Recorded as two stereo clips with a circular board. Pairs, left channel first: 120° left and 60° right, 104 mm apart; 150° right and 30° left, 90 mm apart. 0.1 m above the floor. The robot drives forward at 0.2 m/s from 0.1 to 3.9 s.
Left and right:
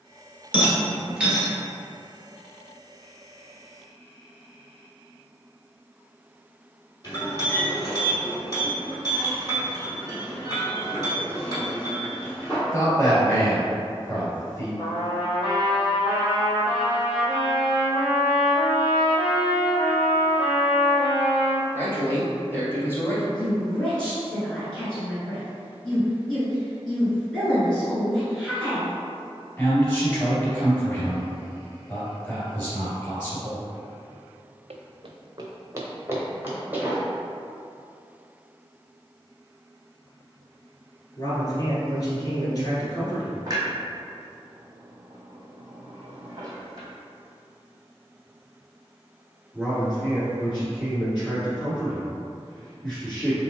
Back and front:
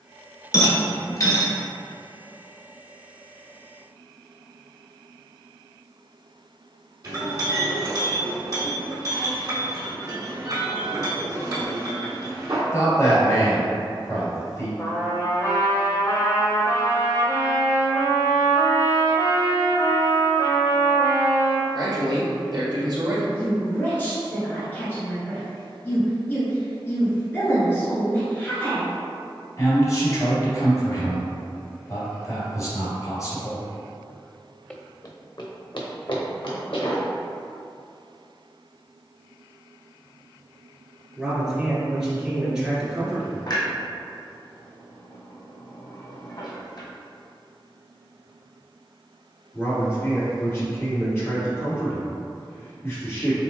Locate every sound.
0.5 s a rattle: 130° right, 1.3 m; by 1.5 s 135° right, 1.4 m
7.0 s a clink: 75° left, 1.9 m
12.7 s a man speaking: 175° left, 1.7 m
14.8 s a trumpet: 160° left, 1.2 m
21.7 s a man speaking: 60° left, 1.9 m
23.3 s a woman speaking: 170° right, 1.4 m
29.6 s a man speaking: straight behind, 1.8 m
34.7 s running footsteps: 70° right, 0.5 m; by 37.0 s 135° right, 2.5 m
41.2 s a man speaking: 110° left, 1.5 m
43.5 s a clunk: 110° right, 1.2 m
49.5 s a man speaking: 175° right, 1.7 m